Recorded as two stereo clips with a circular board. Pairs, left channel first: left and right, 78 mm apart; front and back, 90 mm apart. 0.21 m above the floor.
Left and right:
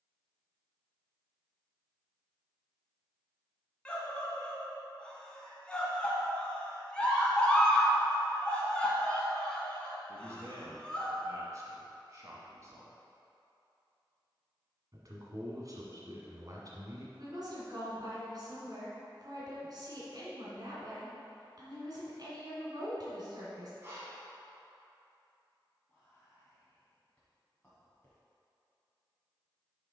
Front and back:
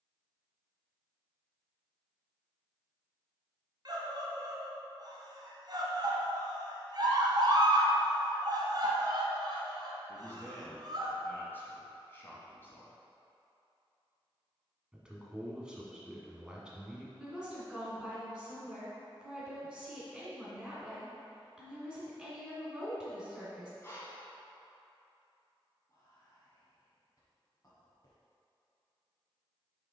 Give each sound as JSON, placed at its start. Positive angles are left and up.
{"t": 3.9, "sound": "a scream", "azimuth_deg": 165, "distance_m": 1.5}
{"t": 10.1, "sound": "a man speaking", "azimuth_deg": -55, "distance_m": 1.8}
{"t": 14.9, "sound": "a man speaking", "azimuth_deg": -100, "distance_m": 1.5}
{"t": 17.2, "sound": "a woman speaking", "azimuth_deg": -90, "distance_m": 2.0}
{"t": 23.8, "sound": "breathing", "azimuth_deg": -45, "distance_m": 1.6}
{"t": 25.9, "sound": "whispering", "azimuth_deg": 25, "distance_m": 1.6}